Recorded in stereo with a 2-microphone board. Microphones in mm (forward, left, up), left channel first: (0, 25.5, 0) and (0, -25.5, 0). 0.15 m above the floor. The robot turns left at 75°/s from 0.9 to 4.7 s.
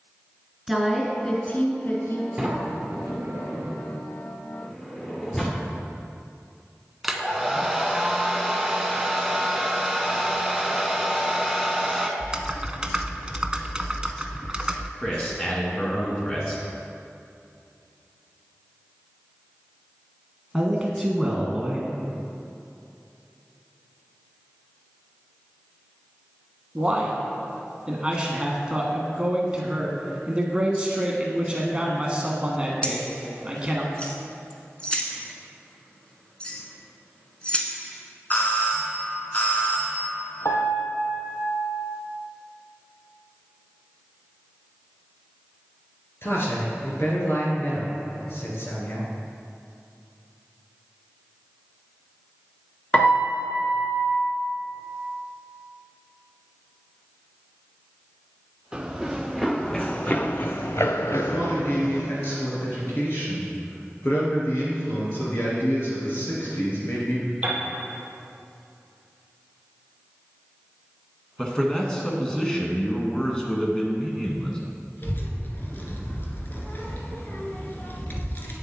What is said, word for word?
Died fifteen fifty-two. Chris added her own threats. I like it too well, Lloyd. Why? Then I should have thought of going to her in the great strait in which I found myself on that day. I cannot. Tasha, you'd better lie in the middle, said Sonia. My father gave me an excellent education, but under the influence of the ideas of the sixties made me... But for that supposition, your words would have been meaningless.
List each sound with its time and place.
0.7 s a woman speaking: 175° right, 1.6 m; by 2.3 s 85° left, 1.6 m
2.4 s a sliding door: 25° right (ahead or behind), 2 m; by 5.6 s 20° left (ahead or behind), 2 m
7.0 s a hair dryer: 5° right (ahead or behind), 0.7 m
12.2 s typing on a keyboard: 20° right (ahead or behind), 0.5 m
15.0 s a man speaking: 30° left (ahead or behind), 2 m
20.5 s a man speaking: 5° right (ahead or behind), 1.2 m
26.8 s a man speaking: 20° right (ahead or behind), 1.3 m
32.8 s keys jangling: 25° left (ahead or behind), 1.0 m
38.3 s a doorbell: 35° left (ahead or behind), 1.8 m
40.5 s a piano: 75° left (ahead or behind), 1.7 m
46.2 s a man speaking: 55° left (ahead or behind), 2.5 m
52.9 s a piano: 30° left (ahead or behind), 2.5 m
58.7 s running footsteps: 10° right (ahead or behind), 1.1 m; by 62.1 s 80° left, 1.1 m
61.1 s a man speaking: 50° left (ahead or behind), 3 m
67.4 s a piano: 30° right (ahead or behind), 2.5 m
71.4 s a man speaking: 15° left (ahead or behind), 1.2 m
75.0 s a child speaking: 45° left (ahead or behind), 1.5 m